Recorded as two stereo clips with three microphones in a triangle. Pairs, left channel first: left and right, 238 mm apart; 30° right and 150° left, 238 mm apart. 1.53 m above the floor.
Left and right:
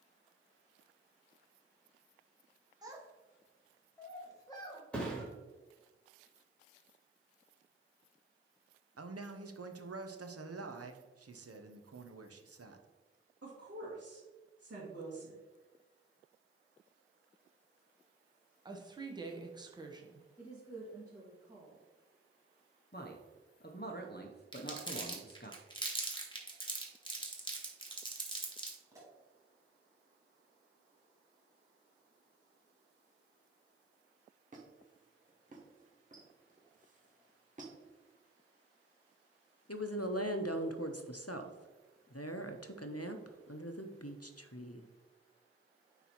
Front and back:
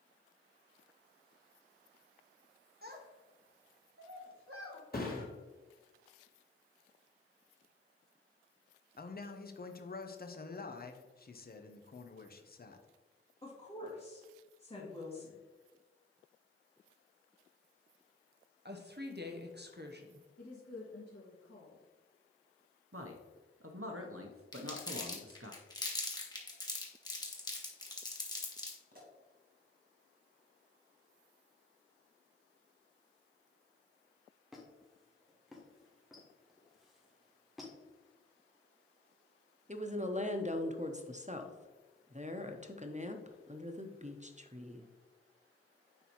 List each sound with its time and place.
2.8 s a child speaking: 165° right, 1.4 m; by 4.8 s 160° left, 2 m
4.9 s a thud: 5° left, 1.8 m
9.0 s a man speaking: 80° right, 0.8 m
13.4 s a woman speaking: 95° right, 2 m
18.6 s a woman speaking: 160° right, 0.8 m
20.4 s a woman speaking: 15° right, 1.8 m
22.9 s a man speaking: 130° left, 0.7 m
24.5 s crumpling: 30° left, 1.4 m
28.9 s a pop: 165° right, 2.5 m
34.5 s a squeak: 120° right, 1.4 m
39.7 s a woman speaking: 95° left, 0.7 m